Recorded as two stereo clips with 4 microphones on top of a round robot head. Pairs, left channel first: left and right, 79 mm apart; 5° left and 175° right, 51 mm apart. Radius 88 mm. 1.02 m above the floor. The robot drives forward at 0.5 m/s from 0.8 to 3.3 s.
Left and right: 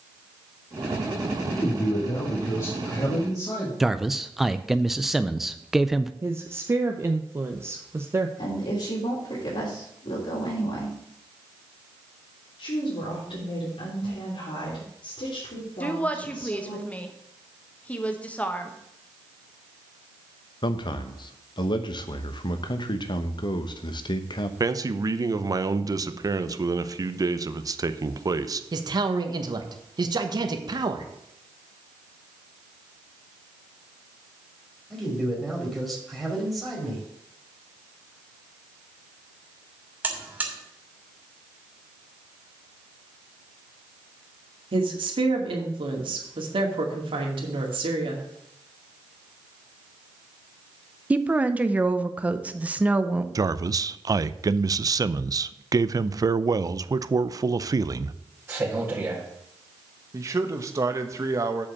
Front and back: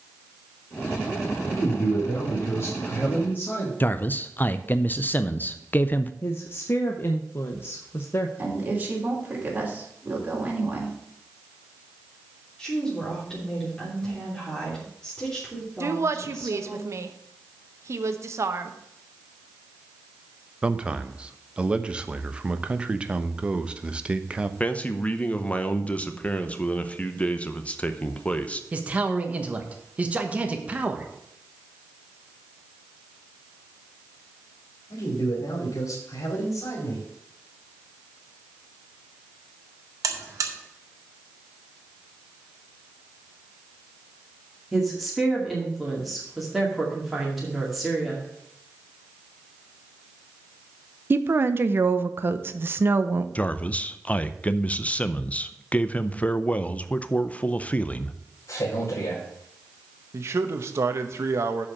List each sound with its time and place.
1.5 s a man speaking: 35° left, 2.5 m; by 3.7 s 55° left, 2.0 m
3.8 s a man speaking: 5° right, 0.5 m
6.2 s a woman speaking: 35° right, 0.8 m
8.4 s a woman speaking: 125° left, 3.5 m
12.6 s a woman speaking: 80° left, 3 m
15.8 s a woman speaking: 165° left, 1.1 m
20.6 s a man speaking: 115° left, 0.9 m
24.6 s a man speaking: 60° right, 0.8 m
28.7 s a man speaking: 115° right, 1.2 m
34.9 s a man speaking: straight ahead, 2.5 m
40.0 s a buzzer: 160° right, 1.9 m
44.7 s a woman speaking: 90° right, 2 m
51.1 s a woman speaking: 155° right, 0.8 m
53.4 s a man speaking: 55° right, 0.5 m
58.5 s a man speaking: 30° right, 2.5 m
60.1 s a man speaking: 140° right, 0.9 m